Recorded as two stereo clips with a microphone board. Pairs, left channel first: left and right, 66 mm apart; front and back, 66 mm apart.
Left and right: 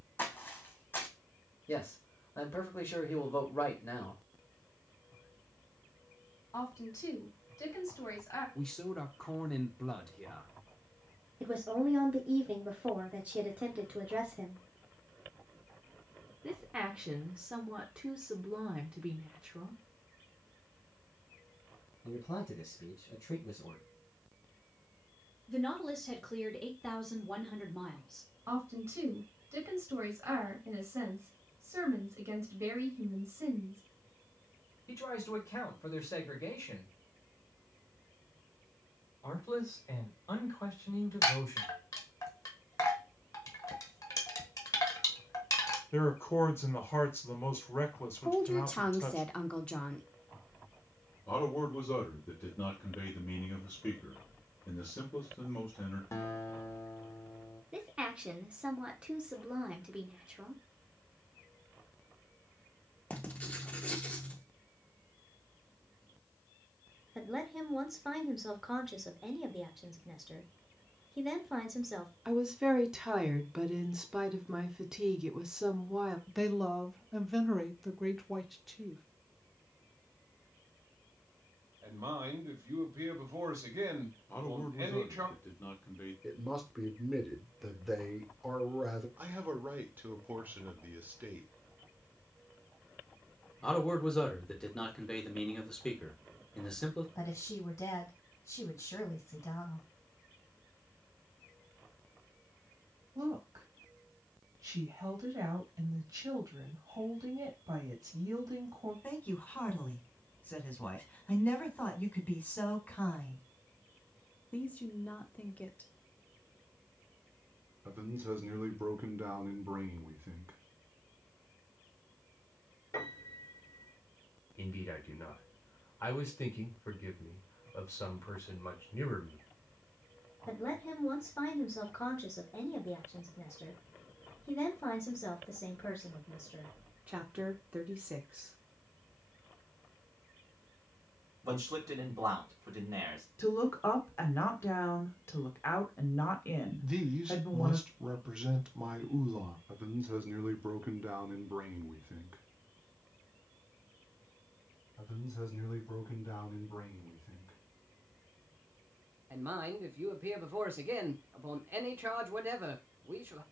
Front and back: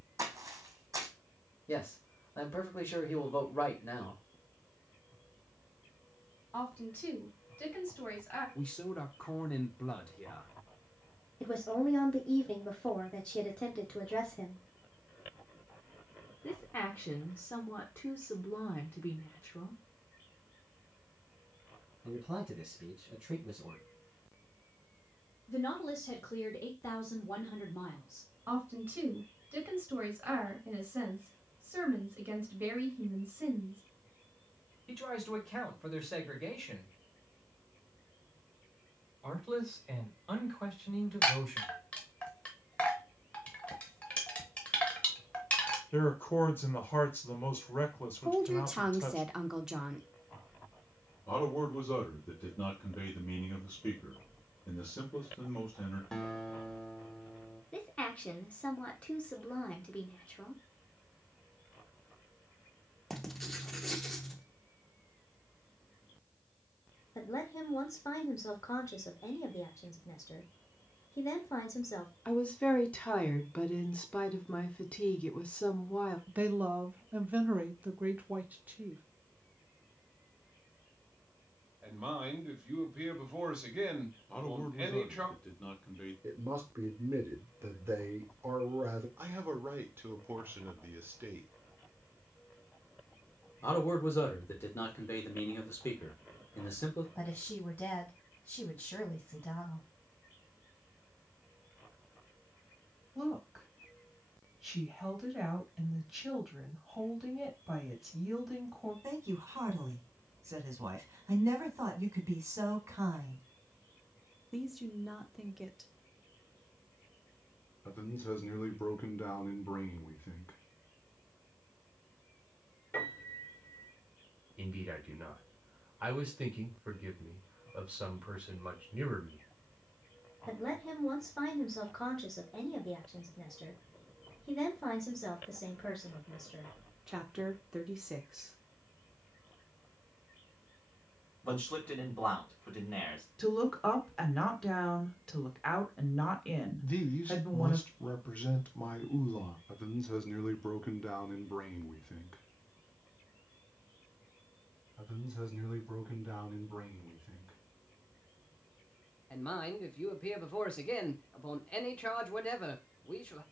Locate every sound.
0.2 s footsteps: 145° left, 1.3 m
1.7 s a man speaking: 45° left, 1.7 m
6.5 s a woman speaking: 65° left, 3 m
8.6 s a man speaking: 35° left, 0.8 m
11.4 s a woman speaking: 55° right, 0.9 m
16.4 s a woman speaking: 30° right, 1.1 m
22.0 s a man speaking: 110° left, 2.5 m
25.5 s a woman speaking: 15° left, 1.4 m
28.5 s a woman speaking: 125° right, 2 m
34.9 s a man speaking: 85° left, 2 m
39.2 s a man speaking: 90° left, 3 m
41.2 s a chime: 65° left, 1.2 m
45.9 s a man speaking: 50° left, 1.2 m
48.2 s a woman speaking: 120° left, 0.7 m
51.3 s a man speaking: 50° left, 1.7 m
56.1 s a guitar: 75° left, 0.8 m
57.7 s a woman speaking: 40° right, 1.1 m
63.1 s writing: 80° left, 0.8 m
67.2 s a woman speaking: 5° right, 1.2 m
72.2 s a woman speaking: 25° right, 0.7 m
76.3 s a woman speaking: straight behind, 0.7 m
81.8 s a man speaking: 105° right, 1.8 m
84.3 s a man speaking: 65° left, 0.8 m
86.2 s a man speaking: 175° right, 1.2 m
89.2 s a man speaking: 140° right, 1.0 m
93.6 s a man speaking: 20° left, 1.3 m
97.2 s a woman speaking: 60° left, 3 m
103.2 s a woman speaking: 95° right, 2.5 m
109.0 s a man speaking: 150° left, 1.3 m
114.5 s a woman speaking: 95° left, 0.7 m
117.8 s a man speaking: 50° right, 1.0 m
122.9 s a piano: 60° left, 2.5 m
124.6 s a man speaking: 115° left, 1.8 m
130.5 s a woman speaking: 80° left, 1.8 m
137.1 s a woman speaking: 115° right, 0.8 m
141.4 s a man speaking: 65° right, 2 m
143.4 s a woman speaking: 80° left, 1.1 m
146.8 s a man speaking: 30° right, 0.9 m
149.7 s a man speaking: 75° right, 0.8 m
155.0 s a man speaking: 100° left, 3 m
159.3 s a man speaking: 60° right, 0.9 m